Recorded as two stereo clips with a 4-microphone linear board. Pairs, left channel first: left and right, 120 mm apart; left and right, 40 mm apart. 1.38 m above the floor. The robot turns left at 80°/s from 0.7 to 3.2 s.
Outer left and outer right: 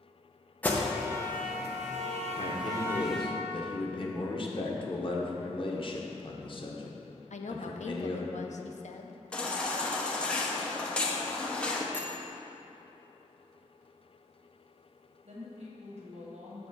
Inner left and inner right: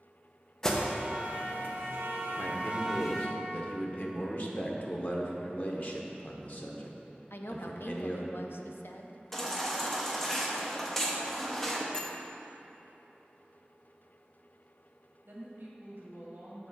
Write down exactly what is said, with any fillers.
Respect to a letter from your ladyship on this subject. I know how painful it was, he said. Then the people drew a long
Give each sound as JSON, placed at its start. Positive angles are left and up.
{"t": 0.6, "sound": "an alarm", "side_deg": 15, "distance_m": 0.9}
{"t": 2.4, "sound": "a man speaking", "azimuth_deg": 110, "distance_m": 0.9}
{"t": 7.3, "sound": "a woman speaking", "side_deg": 75, "distance_m": 0.5}
{"t": 9.3, "sound": "a baby crying", "side_deg": 10, "distance_m": 0.8}
{"t": 11.9, "sound": "a bell", "side_deg": 15, "distance_m": 0.7}
{"t": 15.2, "sound": "a woman speaking", "side_deg": -60, "distance_m": 1.6}